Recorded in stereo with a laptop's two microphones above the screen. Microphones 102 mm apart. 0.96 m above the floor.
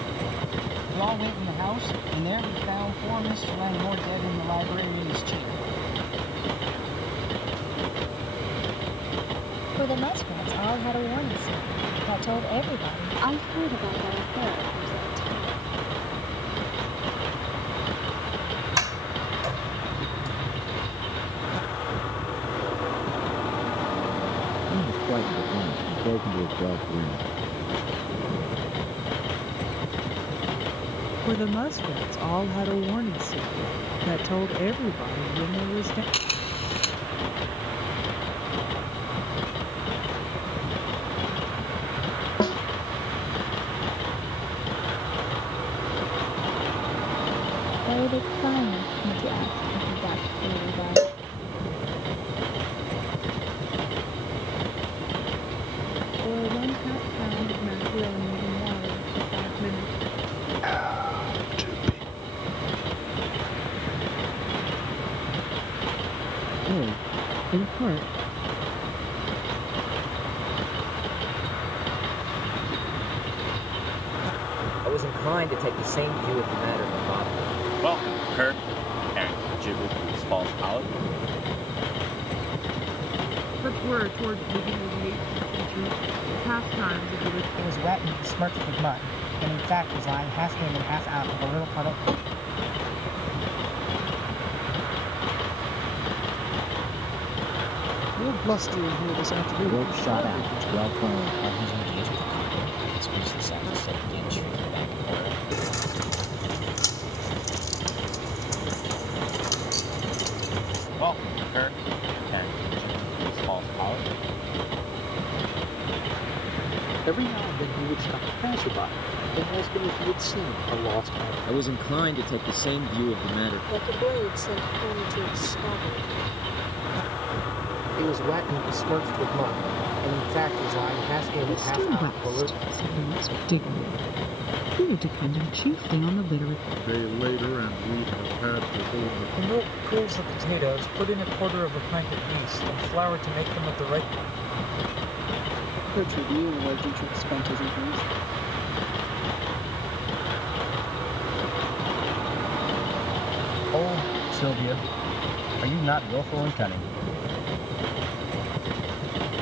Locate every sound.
0.9 s a man speaking: 55° right (ahead or behind)
9.8 s a woman speaking: 60° left (ahead or behind)
13.2 s a woman speaking: 45° right (ahead or behind)
18.8 s a sliding door: 40° right (ahead or behind)
24.7 s a man speaking: 40° left (ahead or behind)
31.3 s a woman speaking: 25° left (ahead or behind)
36.1 s a camera shutter: 80° left
42.4 s a snare drum: 50° left (ahead or behind)
47.9 s a woman speaking: 70° left (ahead or behind)
51.0 s a cowbell: 30° right (ahead or behind)
56.2 s a woman speaking: 10° left (ahead or behind)
60.6 s whispering: 10° right (ahead or behind)
66.7 s a man speaking: 25° right (ahead or behind)
74.8 s a man speaking: 25° right (ahead or behind)
77.8 s a man speaking: 5° right (ahead or behind)
83.6 s a woman speaking: 15° right (ahead or behind)
87.6 s a man speaking: 25° right (ahead or behind)
92.1 s knocking: 75° right (ahead or behind)
98.2 s a man speaking: 35° left (ahead or behind)
99.6 s a man speaking: 30° right (ahead or behind)
101.4 s a man speaking: 70° left (ahead or behind)
105.5 s keys jangling: 35° left (ahead or behind)
111.0 s a man speaking: 50° left (ahead or behind)
117.1 s a man speaking: 50° left (ahead or behind)
121.5 s a man speaking: 55° left (ahead or behind)
123.7 s a woman speaking: 45° left (ahead or behind)
128.0 s a man speaking: 40° right (ahead or behind)
131.5 s a woman speaking: 50° left (ahead or behind)
136.7 s a man speaking: 40° left (ahead or behind)
139.4 s a man speaking: 35° right (ahead or behind)
145.9 s a woman speaking: 70° right (ahead or behind)
153.7 s a man speaking: 30° left (ahead or behind)